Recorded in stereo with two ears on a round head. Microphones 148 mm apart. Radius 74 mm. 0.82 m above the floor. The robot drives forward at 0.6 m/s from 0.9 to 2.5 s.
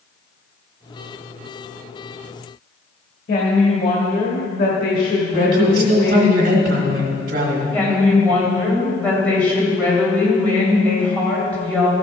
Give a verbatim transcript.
Can we wonder that they should Keep readily still, cover win your head, Conway. Drowning. Can we wonder that they should readily win a heart young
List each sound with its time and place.
3.3 s a woman speaking: 55° left (ahead or behind), 1.3 m
5.3 s a man speaking: 55° right (ahead or behind), 1.5 m
7.7 s a woman speaking: 10° left (ahead or behind), 3.5 m